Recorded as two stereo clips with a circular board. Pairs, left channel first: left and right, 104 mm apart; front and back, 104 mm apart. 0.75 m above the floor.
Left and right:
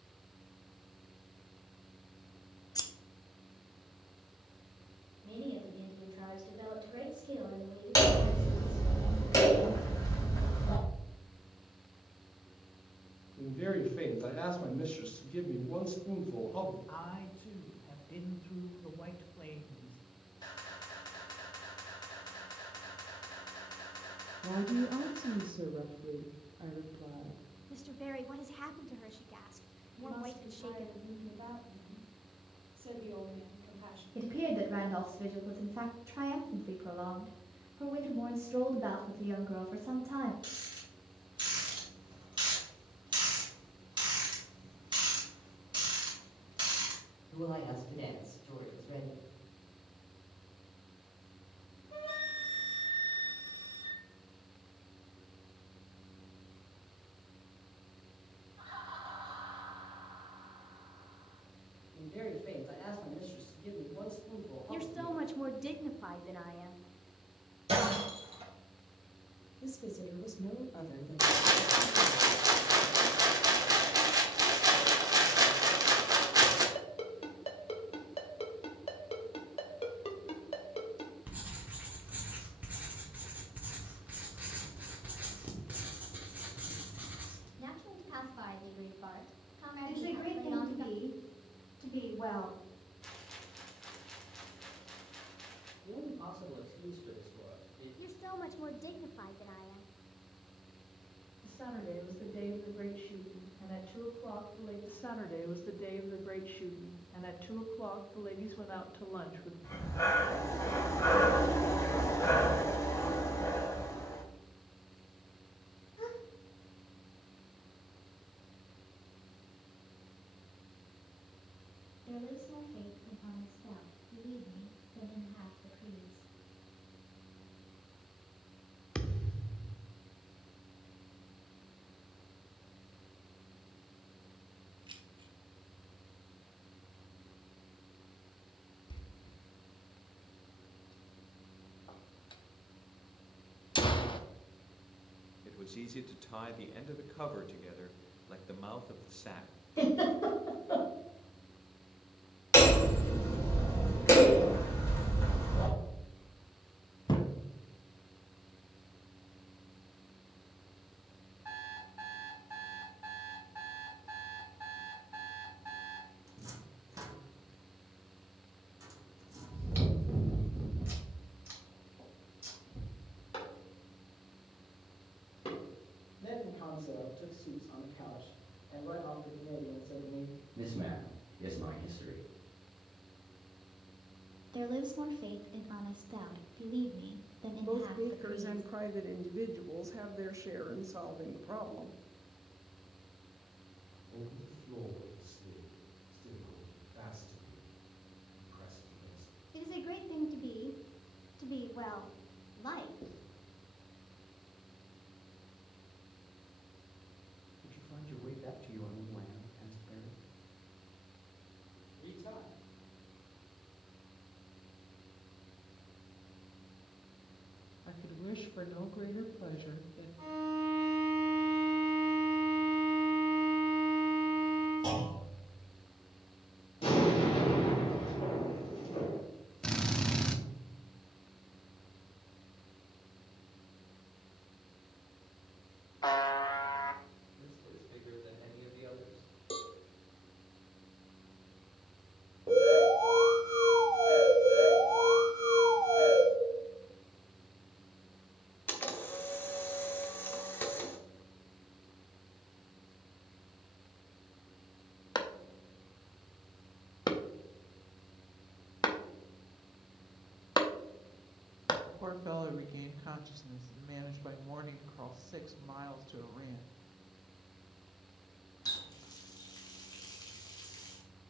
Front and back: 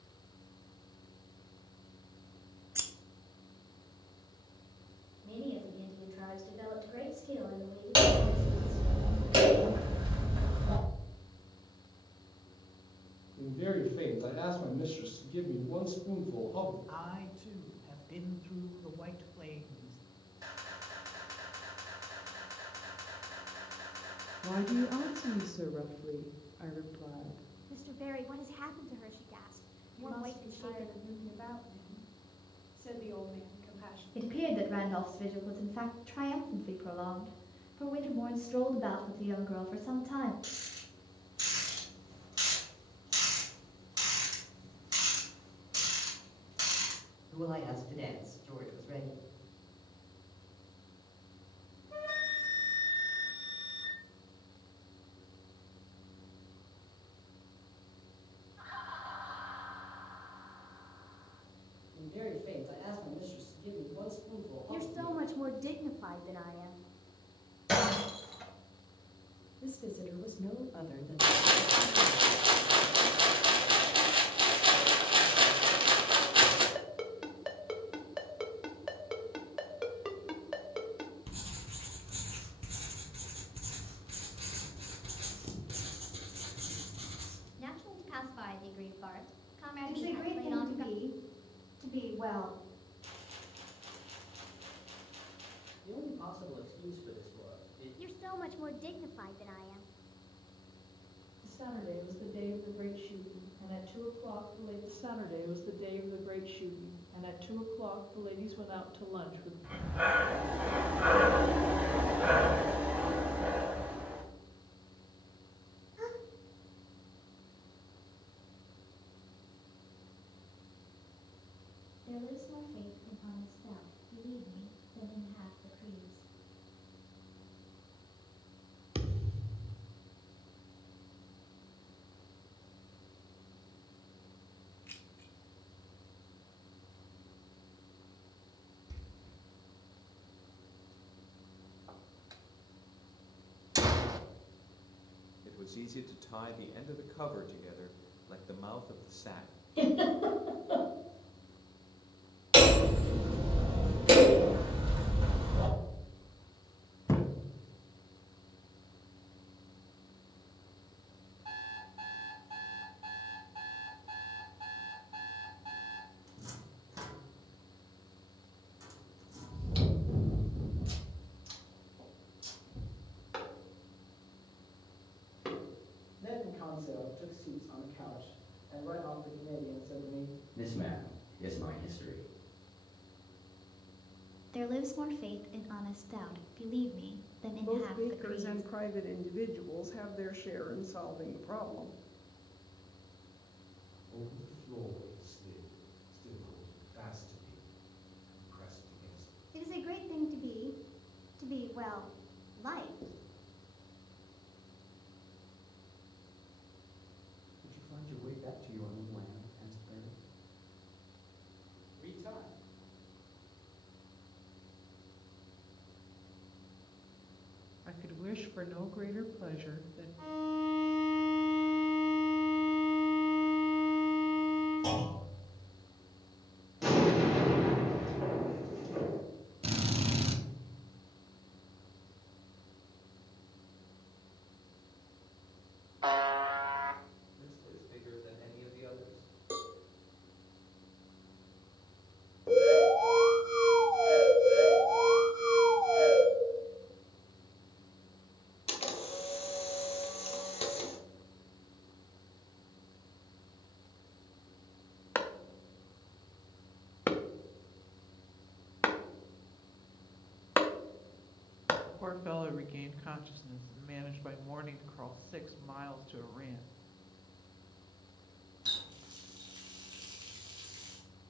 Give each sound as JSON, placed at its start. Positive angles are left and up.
{"t": 2.8, "sound": "scissors", "azimuth_deg": 125, "distance_m": 0.7}
{"t": 5.2, "sound": "a woman speaking", "azimuth_deg": -125, "distance_m": 3.5}
{"t": 8.0, "sound": "hammering", "azimuth_deg": 140, "distance_m": 2.5}
{"t": 13.4, "sound": "a man speaking", "azimuth_deg": 15, "distance_m": 1.5}
{"t": 16.9, "sound": "a man speaking", "azimuth_deg": 115, "distance_m": 0.9}
{"t": 20.4, "sound": "a camera shutter", "azimuth_deg": 130, "distance_m": 1.7}
{"t": 24.4, "sound": "a woman speaking", "azimuth_deg": -95, "distance_m": 0.7}
{"t": 27.7, "sound": "a woman speaking", "azimuth_deg": 180, "distance_m": 0.6}
{"t": 29.9, "sound": "a woman speaking", "azimuth_deg": -75, "distance_m": 1.5}
{"t": 34.1, "sound": "a woman speaking", "azimuth_deg": -70, "distance_m": 1.1}
{"t": 40.4, "sound": "a rattle", "azimuth_deg": -130, "distance_m": 3.0}
{"t": 47.3, "sound": "a woman speaking", "azimuth_deg": 90, "distance_m": 4.0}
{"t": 51.9, "sound": "a flute", "azimuth_deg": 65, "distance_m": 1.5}
{"t": 58.6, "sound": "laughter", "azimuth_deg": -105, "distance_m": 2.0}
{"t": 61.9, "sound": "a man speaking", "azimuth_deg": 170, "distance_m": 2.5}
{"t": 64.7, "sound": "a woman speaking", "azimuth_deg": -175, "distance_m": 0.8}
{"t": 67.7, "sound": "breaking glass", "azimuth_deg": -90, "distance_m": 2.0}
{"t": 69.6, "sound": "a woman speaking", "azimuth_deg": 65, "distance_m": 1.0}
{"t": 71.2, "sound": "a rattle", "azimuth_deg": -145, "distance_m": 0.9}
{"t": 76.8, "sound": "a ringtone", "azimuth_deg": 95, "distance_m": 1.0}
{"t": 81.3, "sound": "writing", "azimuth_deg": -165, "distance_m": 1.3}
{"t": 87.6, "sound": "a woman speaking", "azimuth_deg": -90, "distance_m": 1.3}
{"t": 89.8, "sound": "a woman speaking", "azimuth_deg": 130, "distance_m": 3.0}
{"t": 93.0, "sound": "a rattle", "azimuth_deg": 175, "distance_m": 1.5}
{"t": 95.8, "sound": "a man speaking", "azimuth_deg": -125, "distance_m": 2.5}
{"t": 98.0, "sound": "a woman speaking", "azimuth_deg": 70, "distance_m": 0.5}
{"t": 101.4, "sound": "a woman speaking", "azimuth_deg": 165, "distance_m": 2.5}
{"t": 104.9, "sound": "a woman speaking", "azimuth_deg": 160, "distance_m": 1.0}
{"t": 109.6, "sound": "breathing", "azimuth_deg": 115, "distance_m": 1.0}
{"t": 116.0, "sound": "a gasp", "azimuth_deg": 120, "distance_m": 1.1}
{"t": 122.0, "sound": "a woman speaking", "azimuth_deg": 30, "distance_m": 1.3}
{"t": 128.9, "sound": "a thud", "azimuth_deg": 170, "distance_m": 0.6}
{"t": 134.9, "sound": "keys jangling", "azimuth_deg": -65, "distance_m": 0.7}
{"t": 138.9, "sound": "a door slam", "azimuth_deg": 125, "distance_m": 0.6}
{"t": 145.4, "sound": "a man speaking", "azimuth_deg": 10, "distance_m": 0.7}
{"t": 149.8, "sound": "a giggle", "azimuth_deg": 30, "distance_m": 1.9}
{"t": 152.5, "sound": "hammering", "azimuth_deg": 150, "distance_m": 2.0}
{"t": 157.1, "sound": "a thud", "azimuth_deg": 55, "distance_m": 0.9}
{"t": 161.4, "sound": "an alarm clock", "azimuth_deg": -155, "distance_m": 3.5}
{"t": 166.3, "sound": "a cupboard door", "azimuth_deg": -135, "distance_m": 1.2}
{"t": 169.5, "sound": "chewing", "azimuth_deg": -155, "distance_m": 2.5}
{"t": 173.3, "sound": "a clap", "azimuth_deg": 95, "distance_m": 2.5}
{"t": 176.2, "sound": "a man speaking", "azimuth_deg": 65, "distance_m": 3.5}
{"t": 180.6, "sound": "a man speaking", "azimuth_deg": -55, "distance_m": 1.2}
{"t": 184.5, "sound": "a woman speaking", "azimuth_deg": -100, "distance_m": 1.0}
{"t": 187.6, "sound": "a woman speaking", "azimuth_deg": -50, "distance_m": 0.6}
{"t": 194.1, "sound": "a man speaking", "azimuth_deg": -95, "distance_m": 3.0}
{"t": 199.5, "sound": "a woman speaking", "azimuth_deg": 125, "distance_m": 1.0}
{"t": 203.0, "sound": "writing", "azimuth_deg": 50, "distance_m": 0.9}
{"t": 207.6, "sound": "a man speaking", "azimuth_deg": 160, "distance_m": 1.3}
{"t": 212.0, "sound": "a man speaking", "azimuth_deg": 115, "distance_m": 2.5}
{"t": 217.8, "sound": "a woman speaking", "azimuth_deg": 105, "distance_m": 0.9}
{"t": 220.2, "sound": "a violin", "azimuth_deg": -120, "distance_m": 3.5}
{"t": 224.8, "sound": "a clunk", "azimuth_deg": -50, "distance_m": 2.5}
{"t": 226.8, "sound": "an explosion", "azimuth_deg": 90, "distance_m": 3.5}
{"t": 229.6, "sound": "a drill", "azimuth_deg": 170, "distance_m": 0.8}
{"t": 236.0, "sound": "a buzzer", "azimuth_deg": 135, "distance_m": 0.5}
{"t": 237.4, "sound": "a man speaking", "azimuth_deg": -60, "distance_m": 3.5}
{"t": 239.5, "sound": "a cowbell", "azimuth_deg": 110, "distance_m": 0.6}
{"t": 242.5, "sound": "an alarm", "azimuth_deg": -90, "distance_m": 3.0}
{"t": 248.7, "sound": "a camera shutter", "azimuth_deg": 20, "distance_m": 0.9}
{"t": 255.2, "sound": "a clap", "azimuth_deg": 65, "distance_m": 0.7}
{"t": 261.9, "sound": "a woman speaking", "azimuth_deg": -115, "distance_m": 0.6}
{"t": 268.6, "sound": "a running tap", "azimuth_deg": 135, "distance_m": 1.1}